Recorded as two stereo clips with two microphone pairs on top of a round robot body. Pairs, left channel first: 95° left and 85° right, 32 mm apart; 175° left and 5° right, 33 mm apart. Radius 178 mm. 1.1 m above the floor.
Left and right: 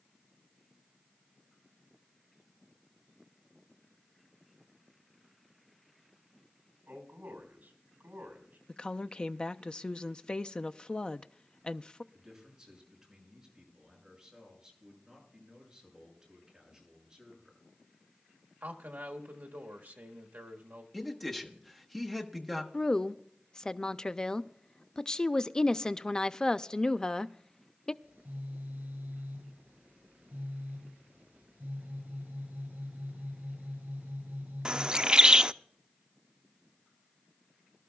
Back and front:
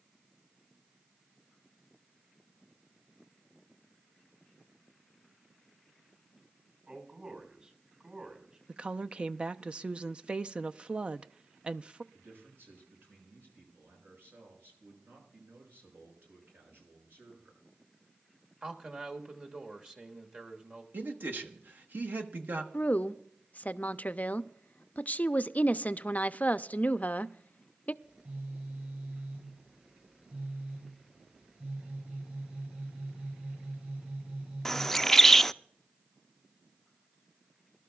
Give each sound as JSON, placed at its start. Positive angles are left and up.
{"t": 6.9, "sound": "a man speaking", "azimuth_deg": -60, "distance_m": 4.5}
{"t": 8.7, "sound": "a woman speaking", "azimuth_deg": 50, "distance_m": 0.5}
{"t": 12.1, "sound": "a man speaking", "azimuth_deg": 0, "distance_m": 6.0}
{"t": 18.6, "sound": "a man speaking", "azimuth_deg": -65, "distance_m": 1.2}
{"t": 20.9, "sound": "a man speaking", "azimuth_deg": 15, "distance_m": 1.1}
{"t": 22.7, "sound": "a woman speaking", "azimuth_deg": 160, "distance_m": 0.6}
{"t": 28.0, "sound": "a phone buzzing", "azimuth_deg": -50, "distance_m": 9.5}
{"t": 34.6, "sound": "a bird", "azimuth_deg": -120, "distance_m": 0.5}